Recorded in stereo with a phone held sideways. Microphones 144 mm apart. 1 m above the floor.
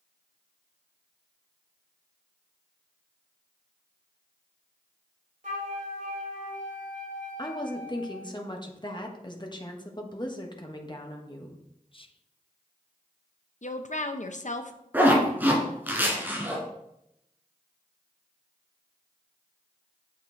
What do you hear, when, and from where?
5.4 s a flute: 65° right (ahead or behind), 2 m
7.4 s a woman speaking: 30° left (ahead or behind), 1.4 m
11.9 s whispering: 35° left (ahead or behind), 0.8 m
13.6 s a woman speaking: 60° left (ahead or behind), 0.6 m
14.9 s a zipper: 15° right (ahead or behind), 2 m